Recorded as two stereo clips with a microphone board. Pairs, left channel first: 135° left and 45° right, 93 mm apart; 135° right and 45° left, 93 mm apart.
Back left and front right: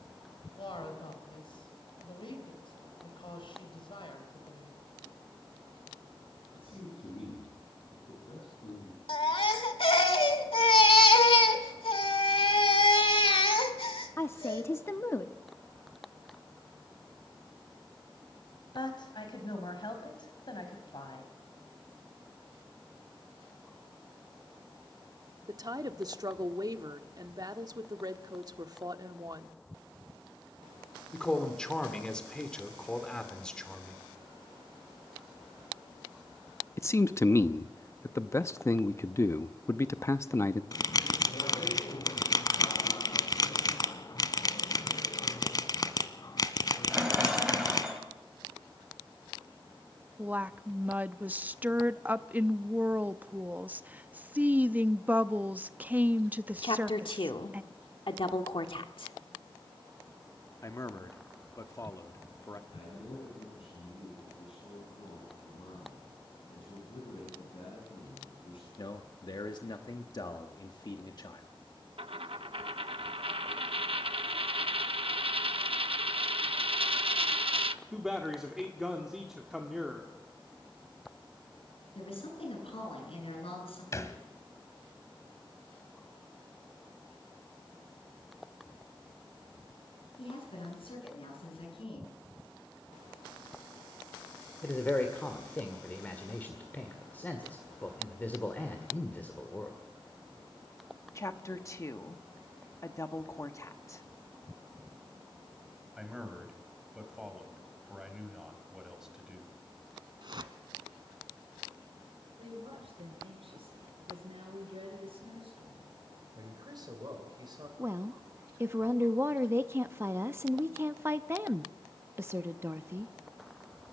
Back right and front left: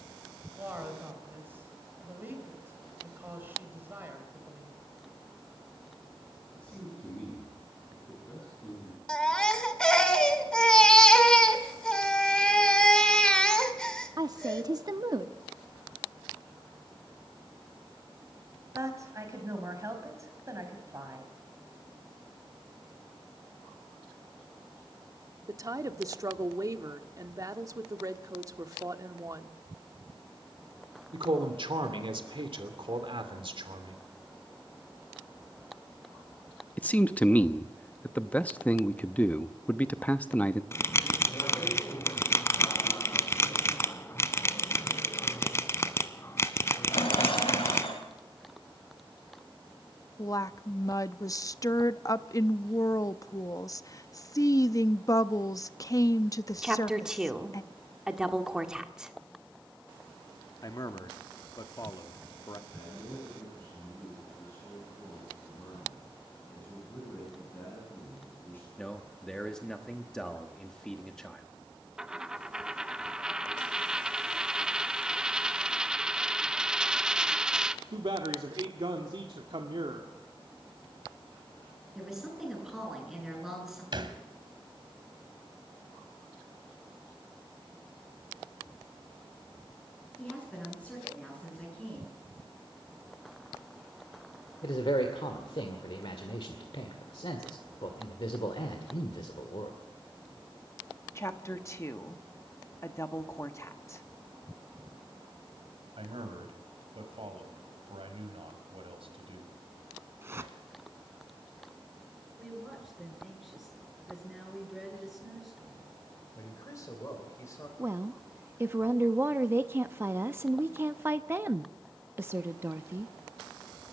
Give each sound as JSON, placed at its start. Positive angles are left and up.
{"t": 0.6, "sound": "a man speaking", "azimuth_deg": 110, "distance_m": 4.0}
{"t": 6.5, "sound": "a man speaking", "azimuth_deg": 145, "distance_m": 8.0}
{"t": 9.1, "sound": "a baby crying", "azimuth_deg": 145, "distance_m": 1.8}
{"t": 14.2, "sound": "a woman speaking", "azimuth_deg": 80, "distance_m": 0.9}
{"t": 18.7, "sound": "a woman speaking", "azimuth_deg": 100, "distance_m": 4.0}
{"t": 25.5, "sound": "a woman speaking", "azimuth_deg": -5, "distance_m": 1.2}
{"t": 31.1, "sound": "a man speaking", "azimuth_deg": 55, "distance_m": 2.5}
{"t": 36.8, "sound": "a man speaking", "azimuth_deg": 160, "distance_m": 0.7}
{"t": 40.7, "sound": "a bell", "azimuth_deg": 170, "distance_m": 1.0}
{"t": 46.9, "sound": "a rattle", "azimuth_deg": -130, "distance_m": 3.5}
{"t": 50.2, "sound": "a woman speaking", "azimuth_deg": -110, "distance_m": 0.5}
{"t": 56.6, "sound": "a woman speaking", "azimuth_deg": 125, "distance_m": 1.6}
{"t": 60.6, "sound": "a man speaking", "azimuth_deg": -175, "distance_m": 1.2}
{"t": 62.7, "sound": "a man speaking", "azimuth_deg": 155, "distance_m": 9.0}
{"t": 68.8, "sound": "a man speaking", "azimuth_deg": 145, "distance_m": 1.1}
{"t": 72.0, "sound": "a dropped coin", "azimuth_deg": -35, "distance_m": 0.6}
{"t": 77.9, "sound": "a man speaking", "azimuth_deg": 40, "distance_m": 1.7}
{"t": 82.0, "sound": "a woman speaking", "azimuth_deg": 130, "distance_m": 9.0}
{"t": 83.9, "sound": "a thud", "azimuth_deg": 80, "distance_m": 1.8}
{"t": 90.2, "sound": "a woman speaking", "azimuth_deg": 150, "distance_m": 9.5}
{"t": 94.6, "sound": "a man speaking", "azimuth_deg": -155, "distance_m": 1.8}
{"t": 101.2, "sound": "a woman speaking", "azimuth_deg": 175, "distance_m": 1.4}
{"t": 106.0, "sound": "a man speaking", "azimuth_deg": 40, "distance_m": 3.5}
{"t": 110.2, "sound": "a whoosh", "azimuth_deg": -15, "distance_m": 1.4}
{"t": 112.4, "sound": "a woman speaking", "azimuth_deg": -40, "distance_m": 8.5}
{"t": 116.3, "sound": "a man speaking", "azimuth_deg": -80, "distance_m": 3.5}
{"t": 117.8, "sound": "a woman speaking", "azimuth_deg": 0, "distance_m": 0.7}